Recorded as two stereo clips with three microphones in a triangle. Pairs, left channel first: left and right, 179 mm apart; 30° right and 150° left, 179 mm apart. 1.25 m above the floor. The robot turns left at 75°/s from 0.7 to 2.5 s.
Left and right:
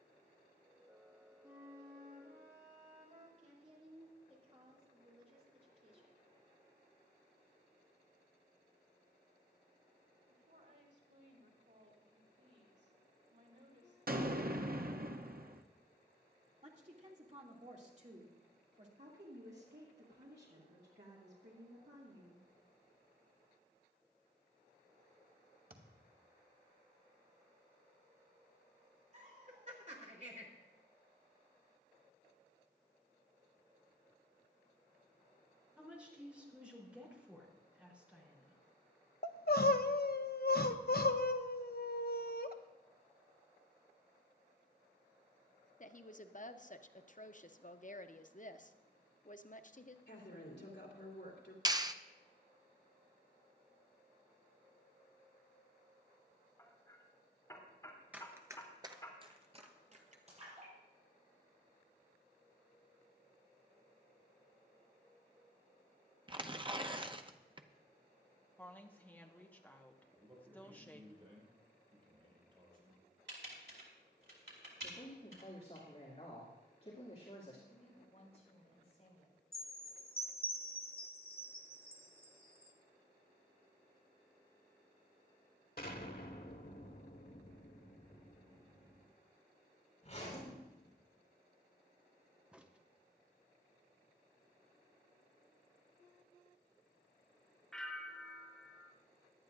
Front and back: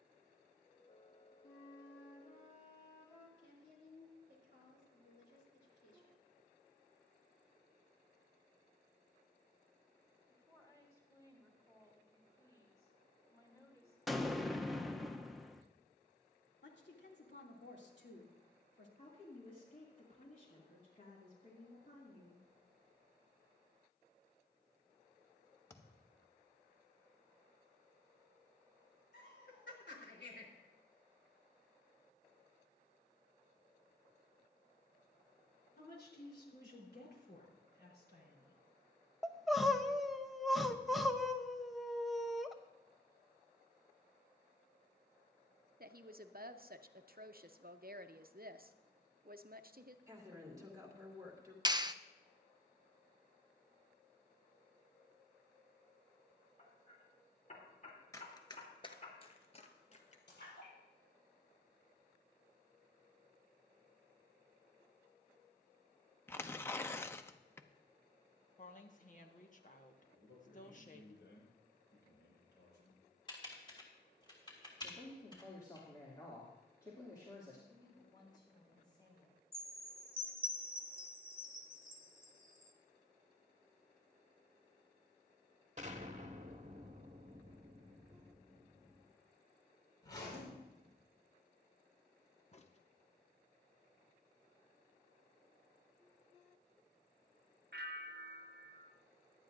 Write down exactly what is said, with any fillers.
Campaigning because religious education. Before I explain, recall, if you please, my notice is unreasonable. Much depends upon the horse, too. For How can you escape the punishment which God is bringing upon you? How much do you suppose you'll get for it? Asked Diana. That he was above such atrocious vulgarity as this was much to his... Catherine took up her work to... Farling's hand reached out, still shaking. You can make him toss them. Before you can call yourself a man at all, Kipling assures us you read one tune and sing it.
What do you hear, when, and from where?
1.4 s a flute: straight ahead, 2.5 m; by 3.3 s 80° right, 2.5 m
3.4 s a woman speaking: 35° right, 3.5 m
10.3 s a woman speaking: 100° right, 3 m
14.1 s an explosion: 120° right, 0.8 m
16.6 s a woman speaking: 40° right, 2.5 m
19.0 s a woman speaking: 70° right, 2.5 m
25.7 s a thud: 100° right, 1.3 m
29.1 s laughter: 40° right, 4 m
35.8 s a woman speaking: 5° right, 4 m
39.2 s crying: 60° left, 0.7 m
45.8 s a woman speaking: 125° left, 0.7 m
50.1 s a woman speaking: 80° left, 3 m
51.6 s a clap: 150° right, 0.5 m
56.6 s hammering: 15° left, 3 m
58.1 s running footsteps: 25° right, 1.2 m; by 60.2 s 65° right, 1.8 m
60.3 s a splash: 40° right, 7.5 m
66.3 s tearing paper: 90° right, 0.6 m
68.6 s a woman speaking: 10° left, 1.4 m
70.1 s a man speaking: 30° right, 6.5 m
73.3 s typing on a keyboard: 95° right, 3.5 m
74.8 s a man speaking: 35° left, 2.5 m
77.7 s a woman speaking: 35° left, 5.5 m
79.5 s a chime: 115° left, 1.0 m
85.8 s an explosion: 110° left, 1.3 m
90.0 s a zipper: 40° left, 5 m
92.5 s a crack: 10° right, 0.8 m
97.7 s a bell: 175° left, 0.6 m